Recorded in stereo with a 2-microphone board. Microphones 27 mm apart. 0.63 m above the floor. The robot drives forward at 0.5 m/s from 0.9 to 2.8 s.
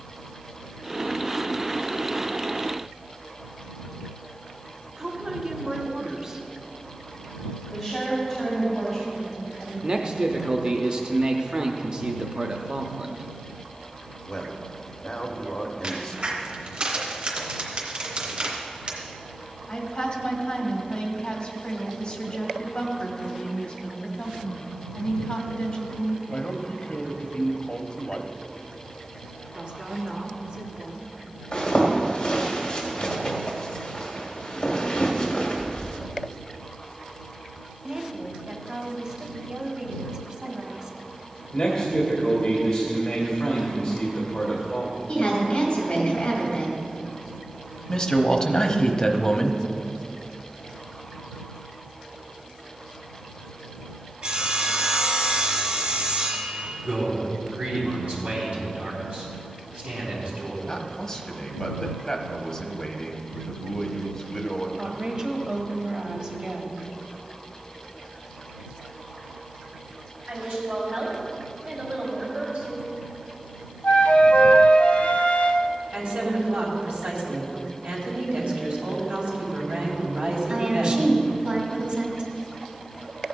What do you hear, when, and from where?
5.0 s a woman speaking: 30° right (ahead or behind), 1.3 m
7.7 s a woman speaking: 10° right (ahead or behind), 3 m
9.8 s a man speaking: 40° right (ahead or behind), 0.7 m
14.2 s a man speaking: 20° left (ahead or behind), 1.4 m
15.8 s a crack: 50° right (ahead or behind), 2.5 m
19.7 s a woman speaking: 30° left (ahead or behind), 2.0 m
26.3 s a man speaking: 30° left (ahead or behind), 1.0 m
29.5 s a woman speaking: 45° right (ahead or behind), 1.5 m
31.5 s a zipper: 25° left (ahead or behind), 2 m
37.8 s a woman speaking: 40° right (ahead or behind), 1.5 m
41.5 s a man speaking: 15° left (ahead or behind), 2.5 m
45.1 s a woman speaking: 35° left (ahead or behind), 4 m
47.9 s a man speaking: 25° left (ahead or behind), 0.8 m
54.2 s sawing: 50° right (ahead or behind), 1.9 m
56.8 s a man speaking: 65° right (ahead or behind), 3.5 m
60.7 s a man speaking: 15° left (ahead or behind), 1.1 m
64.8 s a woman speaking: 45° right (ahead or behind), 1.6 m
70.3 s a woman speaking: 75° right (ahead or behind), 4 m
73.8 s a flute: 55° left (ahead or behind), 0.6 m
75.9 s a woman speaking: 65° right (ahead or behind), 3 m
80.5 s a woman speaking: 55° right (ahead or behind), 2 m